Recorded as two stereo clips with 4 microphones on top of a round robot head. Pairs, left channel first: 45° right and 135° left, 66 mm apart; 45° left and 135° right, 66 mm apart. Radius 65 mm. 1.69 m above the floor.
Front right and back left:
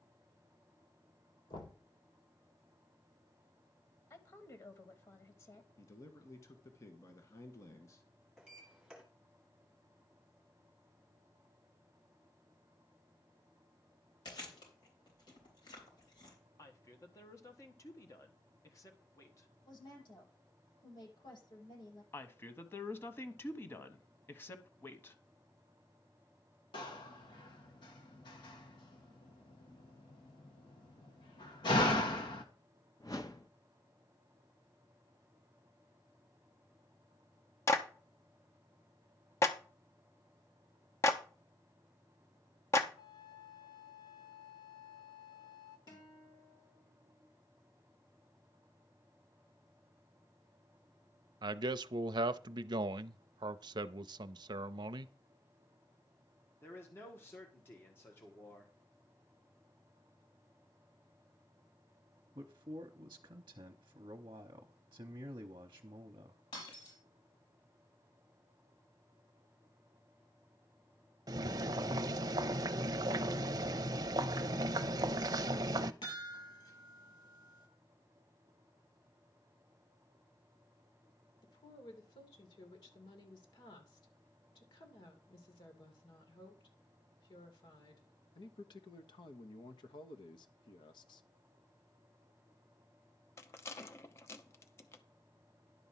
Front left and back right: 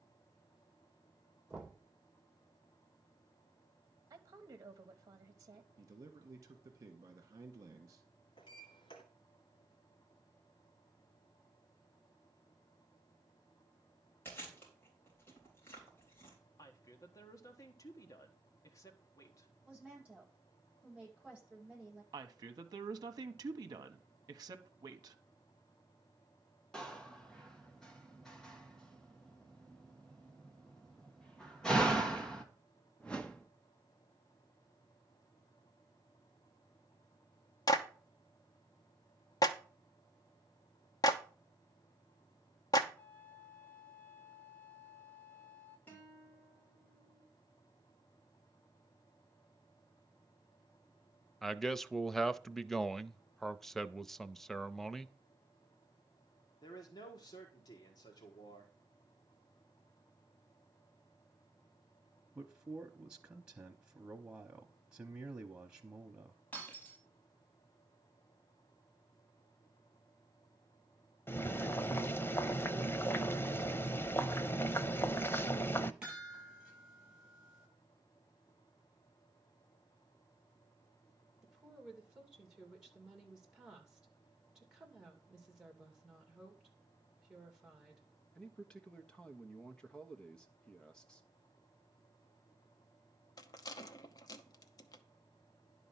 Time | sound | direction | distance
1.5 | knocking | 65° right | 6.5 m
4.1 | a woman speaking | 90° right | 1.3 m
5.8 | a man speaking | 90° right | 1.5 m
8.4 | a sliding door | 45° left | 2 m
14.2 | chewing | 15° right | 3.5 m
16.6 | a woman speaking | 5° left | 1.4 m
19.6 | a woman speaking | 60° right | 9.5 m
22.1 | a woman speaking | 105° right | 1.2 m
26.7 | a door slam | 35° right | 1.4 m
33.0 | a whoosh | 25° right | 0.5 m
37.7 | a clap | 10° left | 0.9 m
43.0 | a flute | 20° right | 1.0 m
45.9 | a guitar | 20° right | 4 m
51.4 | a man speaking | 130° left | 0.5 m
56.6 | a man speaking | 15° left | 1.6 m
62.4 | a man speaking | 150° left | 0.7 m
66.5 | breaking glass | 25° right | 5.5 m
71.3 | boiling | 100° left | 0.6 m
76.0 | a chime | 55° right | 8 m
81.4 | a woman speaking | 55° right | 3 m
88.3 | a man speaking | 35° right | 1.1 m
93.4 | a rattle | 10° left | 0.7 m